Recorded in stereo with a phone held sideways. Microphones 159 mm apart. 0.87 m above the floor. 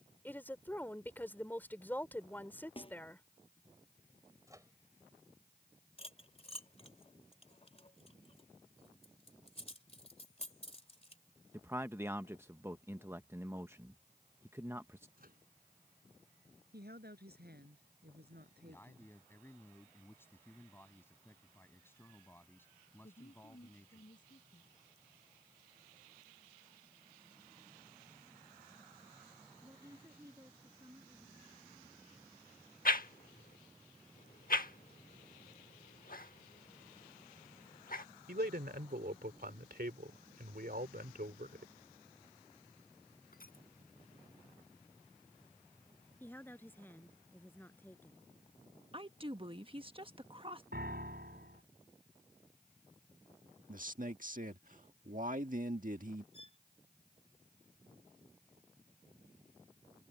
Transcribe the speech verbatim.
It is a throne because the most exalted one sits there. Deprived of the objects of both intellect and emotion, he could not perceive. He held out his hand. It was not taken. The idea of every mode in which the human body is affected by external bodies must involve the nature. He laid an envelope upon the table, and we all bent over it. He held out his hand. It was not taken. I do believe he's just a cross. The snake said, "Why then did he..."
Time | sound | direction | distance
0.2 | a woman speaking | 10° left (ahead or behind) | ?
2.8 | a snare drum | 35° left (ahead or behind) | ?
4.5 | a microwave | 20° right (ahead or behind) | ?
6.0 | cutlery clinking | 40° left (ahead or behind) | ?
11.5 | a man speaking | 15° right (ahead or behind) | ?
15.2 | a microwave | 65° right (ahead or behind) | ?
16.7 | a woman speaking | 85° right | ?
18.7 | a man speaking | 15° left (ahead or behind) | ?
23.0 | a woman speaking | 50° left (ahead or behind) | ?
29.6 | a woman speaking | 20° right (ahead or behind) | ?
32.9 | a whoosh | 60° left (ahead or behind) | ?
38.3 | a man speaking | 75° right (ahead or behind) | ?
43.3 | crushing | 65° left (ahead or behind) | ?
46.2 | a woman speaking | 10° left (ahead or behind) | ?
48.9 | a woman speaking | 35° right (ahead or behind) | ?
50.7 | a piano | 80° right | ?
53.7 | a man speaking | 55° right (ahead or behind) | ?
56.3 | a violin | 35° left (ahead or behind) | ?